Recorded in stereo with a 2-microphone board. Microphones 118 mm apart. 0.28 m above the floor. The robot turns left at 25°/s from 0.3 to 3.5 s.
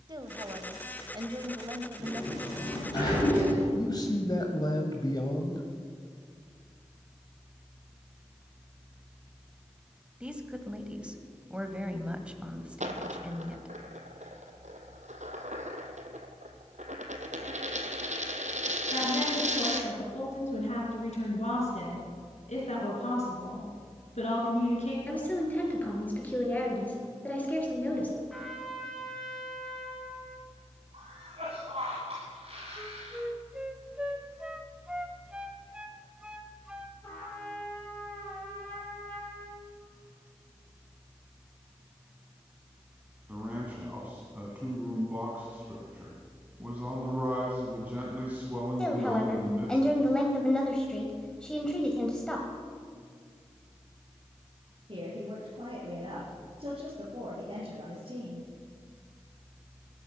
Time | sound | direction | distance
0.1 | a woman speaking | 75° right | 1.2 m
2.0 | a sliding door | 65° left | 7 m
3.7 | a man speaking | 35° left (ahead or behind) | 1.4 m
10.2 | a woman speaking | 10° right (ahead or behind) | 1.5 m
12.8 | a dropped coin | 85° right | 1.5 m
18.9 | a woman speaking | 70° left (ahead or behind) | 4.5 m
25.1 | a woman speaking | 15° left (ahead or behind) | 4.5 m
28.3 | a trumpet | centre (ahead or behind) | 7.5 m
30.9 | a cough | 60° right (ahead or behind) | 2.5 m
32.8 | a flute | 5° right (ahead or behind) | 1.2 m
37.0 | a trumpet | 15° left (ahead or behind) | 4.5 m
43.3 | a man speaking | 15° right (ahead or behind) | 2.5 m
48.8 | a woman speaking | 5° left (ahead or behind) | 1.6 m
54.9 | a woman speaking | 45° right (ahead or behind) | 4.5 m